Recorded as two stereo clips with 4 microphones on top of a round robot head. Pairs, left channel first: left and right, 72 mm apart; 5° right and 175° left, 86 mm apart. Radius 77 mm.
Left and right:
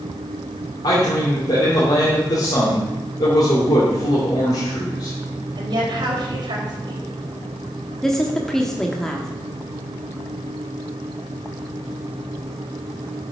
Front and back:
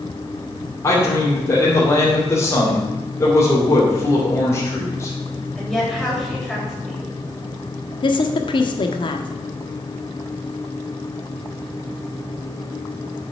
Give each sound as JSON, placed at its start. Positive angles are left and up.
{"t": 0.8, "sound": "a man speaking", "azimuth_deg": 55, "distance_m": 3.0}
{"t": 5.5, "sound": "a woman speaking", "azimuth_deg": -95, "distance_m": 4.0}
{"t": 8.0, "sound": "a woman speaking", "azimuth_deg": 10, "distance_m": 1.3}